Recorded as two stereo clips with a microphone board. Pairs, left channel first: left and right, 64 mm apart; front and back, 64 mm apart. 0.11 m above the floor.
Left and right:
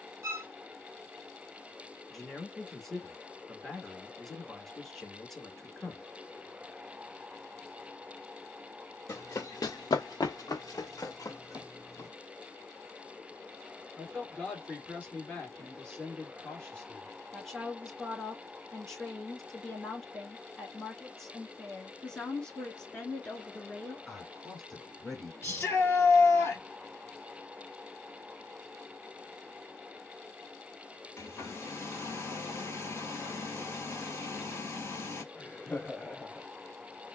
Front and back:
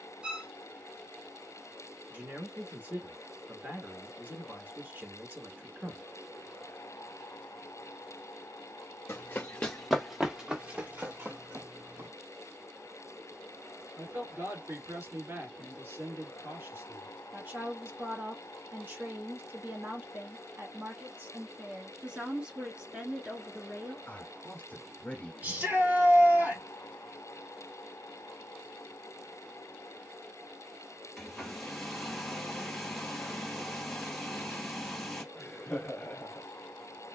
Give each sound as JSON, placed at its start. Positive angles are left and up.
{"t": 0.2, "sound": "a violin", "azimuth_deg": -115, "distance_m": 0.6}
{"t": 2.1, "sound": "a man speaking", "azimuth_deg": 170, "distance_m": 1.1}
{"t": 9.1, "sound": "running footsteps", "azimuth_deg": 50, "distance_m": 0.8}
{"t": 14.0, "sound": "a man speaking", "azimuth_deg": 160, "distance_m": 2.0}
{"t": 17.3, "sound": "a woman speaking", "azimuth_deg": 170, "distance_m": 1.2}
{"t": 22.0, "sound": "a woman speaking", "azimuth_deg": 140, "distance_m": 1.2}
{"t": 24.1, "sound": "a man speaking", "azimuth_deg": 5, "distance_m": 1.3}
{"t": 25.4, "sound": "a shout", "azimuth_deg": 135, "distance_m": 2.0}
{"t": 31.2, "sound": "a hair dryer", "azimuth_deg": 85, "distance_m": 1.5}
{"t": 35.3, "sound": "laughter", "azimuth_deg": 55, "distance_m": 1.2}